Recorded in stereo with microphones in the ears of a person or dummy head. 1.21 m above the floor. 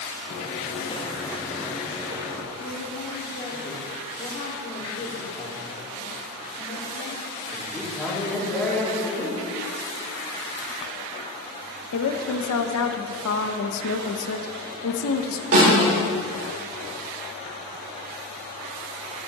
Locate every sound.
0.3 s footsteps: 45° left (ahead or behind), 2.5 m; by 2.5 s 25° right (ahead or behind), 2.5 m
2.6 s a woman speaking: 35° left (ahead or behind), 3 m
7.5 s a man speaking: 5° left (ahead or behind), 3 m
11.9 s a woman speaking: 80° left, 1.0 m
15.5 s a snare drum: 45° right (ahead or behind), 4 m